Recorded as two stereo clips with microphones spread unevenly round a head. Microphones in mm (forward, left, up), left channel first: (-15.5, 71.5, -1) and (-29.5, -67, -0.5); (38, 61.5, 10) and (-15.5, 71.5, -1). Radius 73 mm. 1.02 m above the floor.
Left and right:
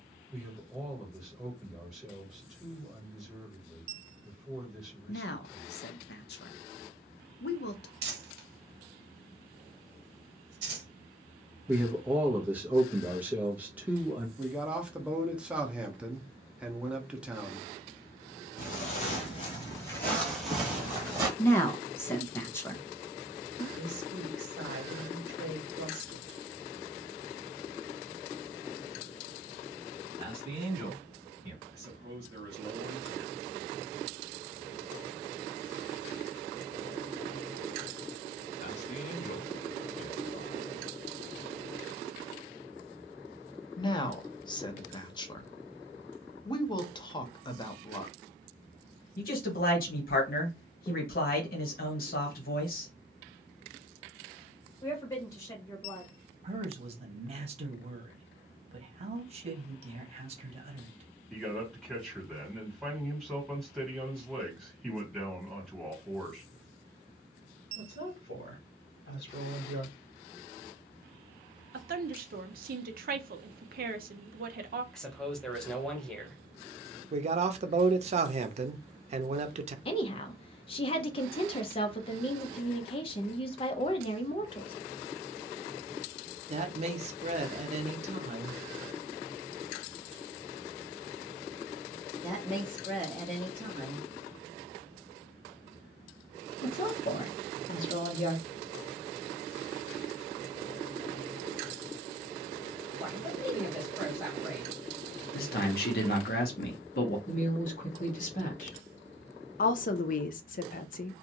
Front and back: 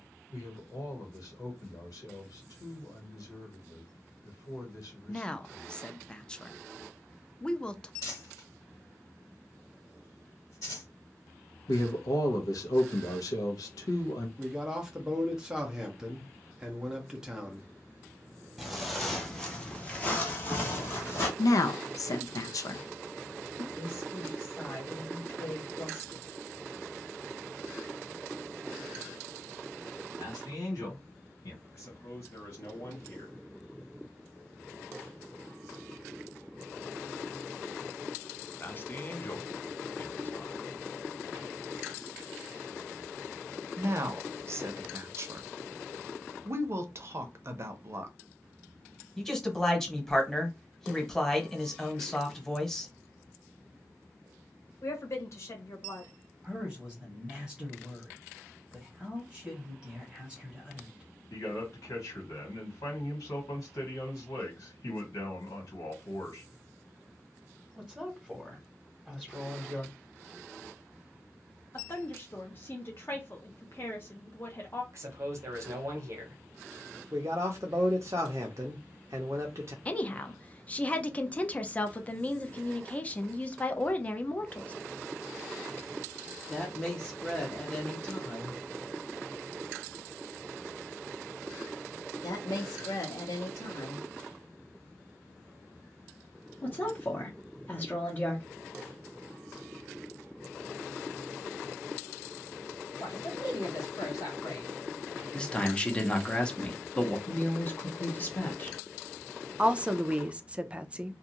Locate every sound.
0.3 s a man speaking: 10° right, 1.5 m
5.1 s a woman speaking: 65° left, 0.6 m
8.0 s crumpling: 75° right, 1.3 m
11.7 s a man speaking: 15° right, 0.8 m
14.4 s a man speaking: 170° right, 0.7 m
18.6 s footsteps: 75° left, 1.5 m; by 21.3 s 30° right, 1.6 m
21.4 s a woman speaking: 10° left, 0.5 m
23.7 s a woman speaking: 85° right, 1.1 m
30.2 s a man speaking: 20° right, 1.6 m
31.7 s a man speaking: 85° right, 1.2 m
38.6 s a man speaking: 45° left, 0.8 m
43.8 s a woman speaking: 140° left, 0.7 m
49.2 s a man speaking: 75° left, 1.3 m
54.8 s a woman speaking: 20° left, 1.2 m
56.4 s a man speaking: 125° right, 1.0 m
61.3 s a man speaking: 10° right, 1.6 m
67.8 s a woman speaking: 80° left, 1.1 m
71.7 s a woman speaking: 80° right, 0.6 m
74.9 s a man speaking: 170° left, 1.0 m
77.1 s a man speaking: 140° right, 0.6 m
79.8 s a woman speaking: 55° left, 0.6 m
86.5 s a woman speaking: 100° right, 0.8 m
92.2 s a woman speaking: 20° right, 1.1 m
96.6 s a woman speaking: 50° left, 0.9 m
103.0 s a man speaking: 20° right, 1.6 m
105.3 s a man speaking: 65° left, 0.8 m
107.3 s a woman speaking: 45° left, 1.2 m
109.6 s a woman speaking: 105° left, 0.5 m